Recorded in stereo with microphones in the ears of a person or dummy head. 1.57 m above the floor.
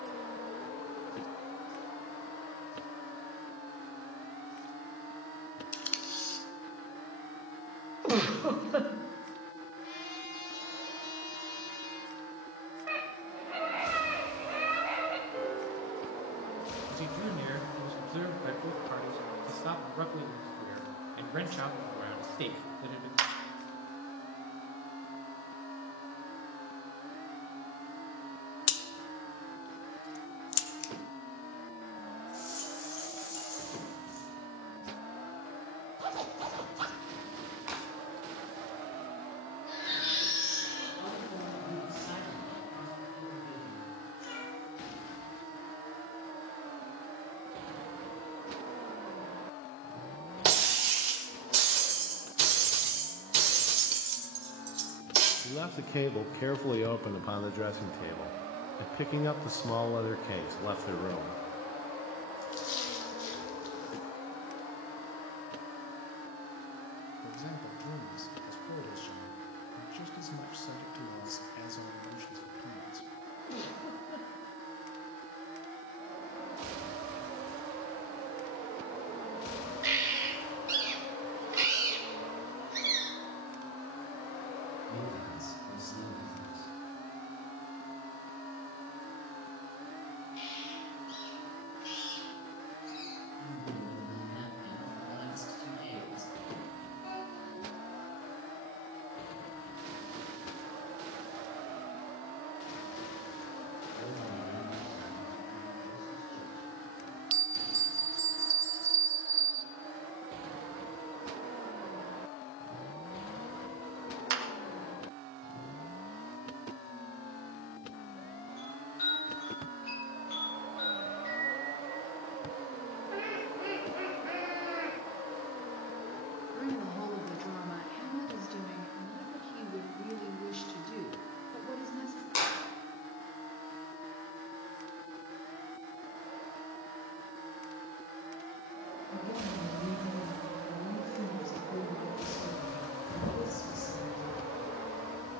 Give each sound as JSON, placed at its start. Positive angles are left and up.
{"t": 5.7, "sound": "tape being pulled", "side_deg": 10, "distance_m": 0.6}
{"t": 8.0, "sound": "a giggle", "side_deg": -10, "distance_m": 1.5}
{"t": 9.8, "sound": "a trumpet", "side_deg": 60, "distance_m": 4.0}
{"t": 12.9, "sound": "a scream", "side_deg": -15, "distance_m": 3.0}
{"t": 15.3, "sound": "a piano", "side_deg": 0, "distance_m": 2.0}
{"t": 16.9, "sound": "a man speaking", "side_deg": -85, "distance_m": 1.4}
{"t": 23.2, "sound": "a clap", "side_deg": -60, "distance_m": 1.9}
{"t": 28.7, "sound": "a crack", "side_deg": 70, "distance_m": 0.9}
{"t": 32.3, "sound": "a rattle", "side_deg": 45, "distance_m": 3.5}
{"t": 36.0, "sound": "a zipper", "side_deg": -30, "distance_m": 1.2}
{"t": 37.7, "sound": "a clap", "side_deg": -15, "distance_m": 2.0}
{"t": 39.7, "sound": "a baby crying", "side_deg": 80, "distance_m": 9.0}
{"t": 41.0, "sound": "a man speaking", "side_deg": 90, "distance_m": 6.5}
{"t": 44.2, "sound": "a cat meowing", "side_deg": 65, "distance_m": 4.0}
{"t": 50.5, "sound": "breaking glass", "side_deg": -40, "distance_m": 2.0}
{"t": 55.4, "sound": "a man speaking", "side_deg": 20, "distance_m": 0.6}
{"t": 62.4, "sound": "a splash", "side_deg": 45, "distance_m": 1.7}
{"t": 67.2, "sound": "a man speaking", "side_deg": 75, "distance_m": 0.9}
{"t": 73.5, "sound": "a giggle", "side_deg": 35, "distance_m": 1.7}
{"t": 79.8, "sound": "a bird", "side_deg": -20, "distance_m": 1.6}
{"t": 84.9, "sound": "a man speaking", "side_deg": 85, "distance_m": 8.0}
{"t": 90.4, "sound": "a bird", "side_deg": 80, "distance_m": 7.0}
{"t": 93.4, "sound": "a woman speaking", "side_deg": 75, "distance_m": 8.5}
{"t": 97.0, "sound": "a child speaking", "side_deg": 50, "distance_m": 9.5}
{"t": 103.9, "sound": "a man speaking", "side_deg": 85, "distance_m": 8.0}
{"t": 107.3, "sound": "a bell", "side_deg": -20, "distance_m": 0.7}
{"t": 114.3, "sound": "a clap", "side_deg": -60, "distance_m": 1.8}
{"t": 118.6, "sound": "a chime", "side_deg": 50, "distance_m": 8.0}
{"t": 123.1, "sound": "laughter", "side_deg": -20, "distance_m": 4.0}
{"t": 126.5, "sound": "a woman speaking", "side_deg": 5, "distance_m": 1.6}
{"t": 132.3, "sound": "a clap", "side_deg": 75, "distance_m": 7.0}
{"t": 139.1, "sound": "a woman speaking", "side_deg": 85, "distance_m": 3.0}
{"t": 143.1, "sound": "footsteps", "side_deg": 60, "distance_m": 9.0}